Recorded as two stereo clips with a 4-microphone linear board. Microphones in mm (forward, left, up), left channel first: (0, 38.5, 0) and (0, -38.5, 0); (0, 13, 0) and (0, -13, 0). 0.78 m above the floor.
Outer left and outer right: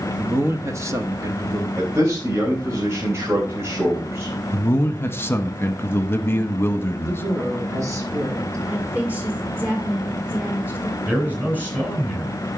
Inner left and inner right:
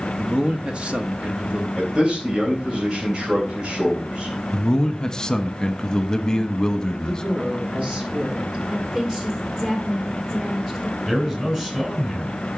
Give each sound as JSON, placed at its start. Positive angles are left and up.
{"t": 0.2, "sound": "a man speaking", "side_deg": -25, "distance_m": 1.0}
{"t": 1.8, "sound": "a man speaking", "side_deg": -35, "distance_m": 3.5}
{"t": 4.5, "sound": "a man speaking", "side_deg": 30, "distance_m": 1.1}
{"t": 7.0, "sound": "a woman speaking", "side_deg": -45, "distance_m": 6.0}
{"t": 8.7, "sound": "a woman speaking", "side_deg": -25, "distance_m": 3.0}
{"t": 11.1, "sound": "a man speaking", "side_deg": -25, "distance_m": 6.5}